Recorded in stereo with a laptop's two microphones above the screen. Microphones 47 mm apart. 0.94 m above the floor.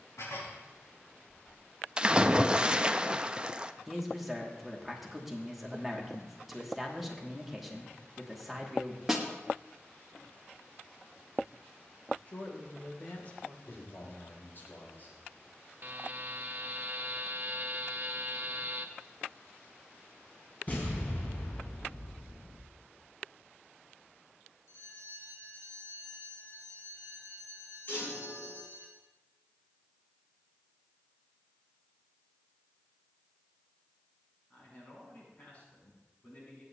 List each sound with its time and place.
0.2 s dishes clattering: 90° left, 5 m
2.0 s a splash: 20° right (ahead or behind), 0.6 m
3.9 s a man speaking: 5° right (ahead or behind), 2.5 m
9.1 s a snare drum: 10° right (ahead or behind), 1.5 m
12.3 s a woman speaking: 35° left (ahead or behind), 3 m
13.7 s a man speaking: 45° left (ahead or behind), 5 m
15.8 s a buzzer: 40° right (ahead or behind), 0.9 m
20.7 s an explosion: 35° left (ahead or behind), 4 m
24.7 s a bell: 80° left, 3.5 m
27.9 s a chime: 50° left (ahead or behind), 7.5 m
34.5 s a man speaking: 30° left (ahead or behind), 7 m